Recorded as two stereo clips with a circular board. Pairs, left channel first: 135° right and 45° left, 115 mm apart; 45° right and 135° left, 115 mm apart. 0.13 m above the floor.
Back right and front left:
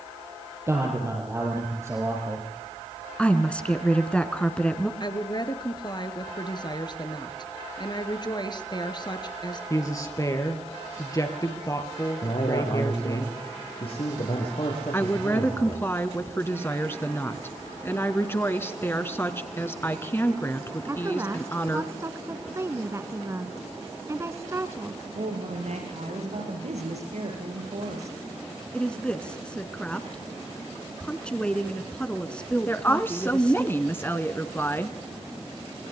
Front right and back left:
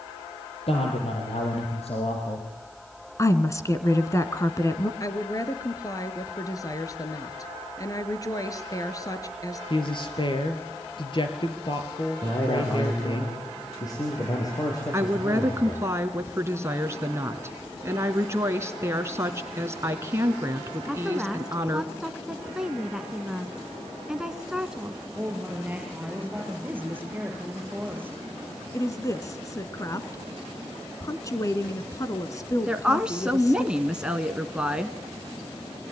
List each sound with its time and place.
0.7 s a man speaking: 20° right, 5 m
3.2 s a woman speaking: 65° right, 1.8 m
5.0 s a woman speaking: 95° right, 2.5 m
9.7 s a woman speaking: 80° right, 3 m
12.2 s a man speaking: 100° right, 5.5 m
14.9 s a woman speaking: 175° left, 1.6 m
20.9 s a woman speaking: 60° left, 1.3 m
25.1 s a woman speaking: 60° left, 9 m
28.7 s a woman speaking: 65° right, 1.3 m
32.7 s a woman speaking: 160° right, 1.0 m